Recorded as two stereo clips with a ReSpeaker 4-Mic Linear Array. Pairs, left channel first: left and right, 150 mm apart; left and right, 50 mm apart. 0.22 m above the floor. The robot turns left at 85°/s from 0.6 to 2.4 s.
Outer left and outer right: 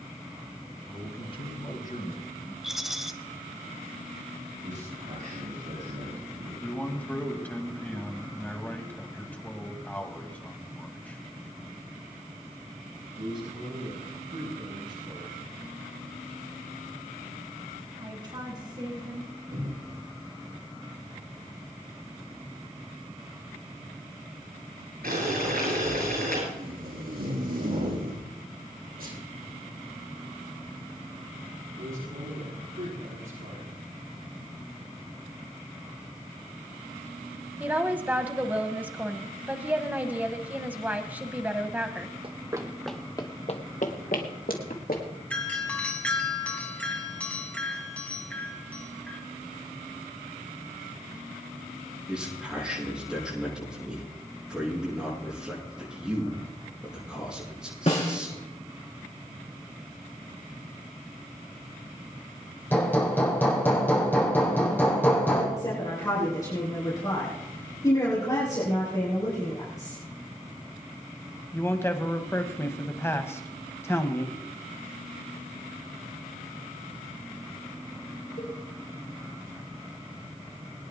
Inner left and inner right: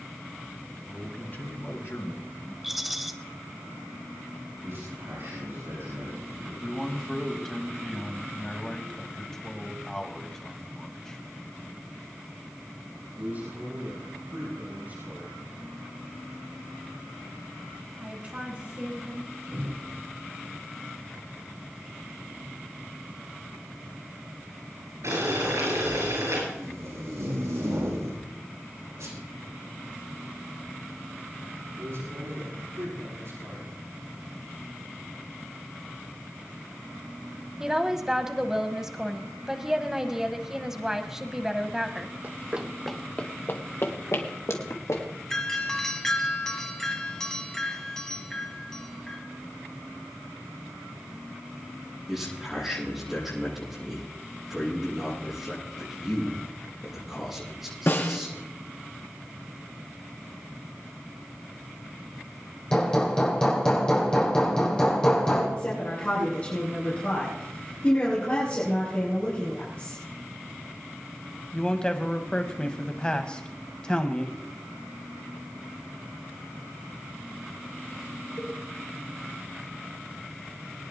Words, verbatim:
I will continue my journey. This passion is edge-ready. We won through at ten p m and I ranked after twelve hours on the march. This will prepare start. I have tried to save him. He'd always bowed to the will of Miss Corny, but he had an idea that he and his wife should be better without her. This passion is detrimental to me, for you do not reflect that you are the cause of its success. Stepan Arkadyevich made no reply. He merely glanced at Matvey in the looking glass. You won't ever reproach me for the past. Tell me.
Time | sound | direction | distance
0.9 | a man speaking | 175° left | 3 m
2.6 | a rattle | centre (ahead or behind) | 1.1 m
4.6 | a man speaking | 65° right (ahead or behind) | 6.5 m
6.6 | a man speaking | 10° left (ahead or behind) | 1.7 m
13.2 | a man speaking | 40° right (ahead or behind) | 6.5 m
18.0 | a woman speaking | 30° right (ahead or behind) | 2 m
19.5 | a cupboard door | 70° right (ahead or behind) | 9 m
25.0 | boiling | 90° right | 8 m
26.5 | tape being pulled | 75° right (ahead or behind) | 3.5 m
31.8 | a man speaking | 70° right (ahead or behind) | 6 m
37.6 | a woman speaking | 10° right (ahead or behind) | 1.0 m
42.2 | running footsteps | 35° right (ahead or behind) | 1.5 m
45.3 | a doorbell | 10° left (ahead or behind) | 2.5 m
52.1 | a man speaking | 5° right (ahead or behind) | 8.5 m
57.9 | a snare drum | 50° left (ahead or behind) | 4 m
62.7 | hammering | 15° left (ahead or behind) | 4.5 m
65.6 | a woman speaking | 25° left (ahead or behind) | 5 m
71.5 | a man speaking | 15° left (ahead or behind) | 1.0 m
78.4 | a cowbell | 60° left (ahead or behind) | 3 m